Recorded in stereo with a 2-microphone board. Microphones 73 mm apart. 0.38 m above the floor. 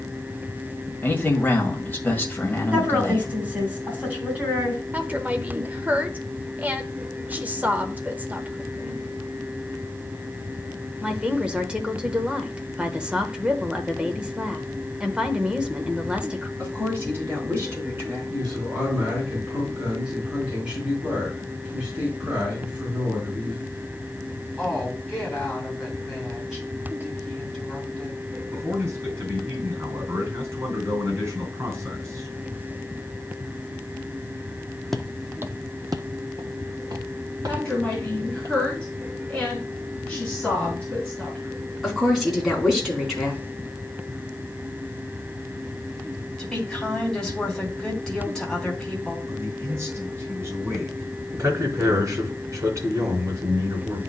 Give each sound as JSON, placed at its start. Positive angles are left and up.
{"t": 1.0, "sound": "a man speaking", "side_deg": 25, "distance_m": 1.7}
{"t": 2.7, "sound": "a woman speaking", "side_deg": -20, "distance_m": 3.5}
{"t": 4.9, "sound": "a woman speaking", "side_deg": -25, "distance_m": 0.8}
{"t": 11.0, "sound": "a woman speaking", "side_deg": -15, "distance_m": 0.9}
{"t": 16.6, "sound": "a woman speaking", "side_deg": -30, "distance_m": 5.0}
{"t": 18.3, "sound": "a man speaking", "side_deg": -15, "distance_m": 4.5}
{"t": 24.6, "sound": "a woman speaking", "side_deg": -5, "distance_m": 3.0}
{"t": 28.5, "sound": "a man speaking", "side_deg": -40, "distance_m": 4.5}
{"t": 34.9, "sound": "footsteps", "side_deg": 5, "distance_m": 0.7}
{"t": 37.5, "sound": "a woman speaking", "side_deg": 10, "distance_m": 3.5}
{"t": 41.8, "sound": "a woman speaking", "side_deg": 0, "distance_m": 3.0}
{"t": 46.4, "sound": "a woman speaking", "side_deg": 10, "distance_m": 3.0}
{"t": 49.3, "sound": "a man speaking", "side_deg": -35, "distance_m": 4.0}
{"t": 51.3, "sound": "a man speaking", "side_deg": -45, "distance_m": 3.0}